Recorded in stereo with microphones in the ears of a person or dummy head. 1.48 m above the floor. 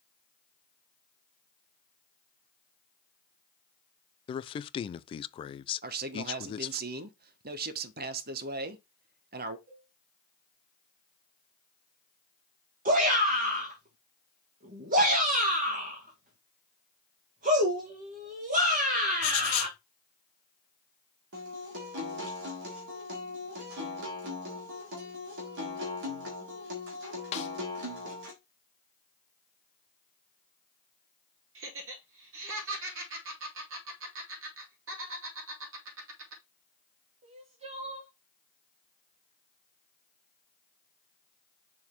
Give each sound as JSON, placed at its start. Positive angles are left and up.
{"t": 4.3, "sound": "a man speaking", "side_deg": 30, "distance_m": 0.6}
{"t": 5.8, "sound": "a man speaking", "side_deg": -50, "distance_m": 0.9}
{"t": 9.7, "sound": "a cowbell", "side_deg": -55, "distance_m": 2.5}
{"t": 12.8, "sound": "a shout", "side_deg": -45, "distance_m": 1.7}
{"t": 19.2, "sound": "writing", "side_deg": 65, "distance_m": 2.0}
{"t": 21.3, "sound": "a guitar", "side_deg": -55, "distance_m": 1.5}
{"t": 27.3, "sound": "a snare drum", "side_deg": 35, "distance_m": 1.4}
{"t": 31.6, "sound": "laughter", "side_deg": -70, "distance_m": 3.5}
{"t": 37.2, "sound": "crying", "side_deg": -30, "distance_m": 0.7}